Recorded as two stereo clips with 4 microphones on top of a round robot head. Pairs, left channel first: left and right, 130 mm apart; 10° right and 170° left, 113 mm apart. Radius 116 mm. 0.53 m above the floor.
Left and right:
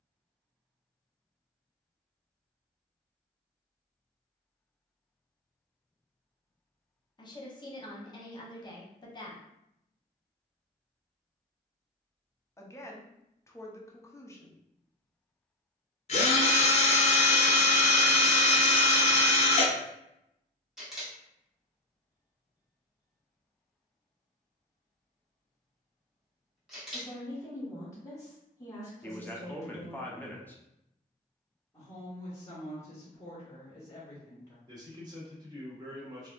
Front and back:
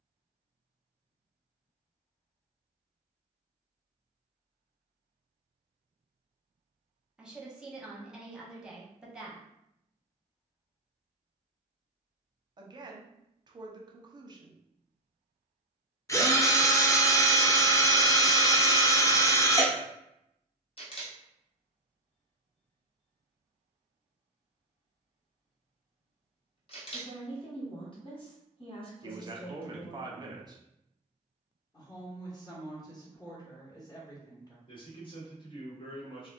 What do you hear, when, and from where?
7.2 s a woman speaking: 90° left, 1.0 m
12.6 s a woman speaking: 145° left, 0.7 m
16.1 s a drill: 55° left, 0.7 m
20.8 s a camera shutter: 5° right, 1.1 m
26.9 s a woman speaking: 25° left, 1.5 m
29.0 s a man speaking: 160° left, 0.8 m
31.7 s a woman speaking: 30° left, 1.3 m
34.7 s a man speaking: 35° right, 1.1 m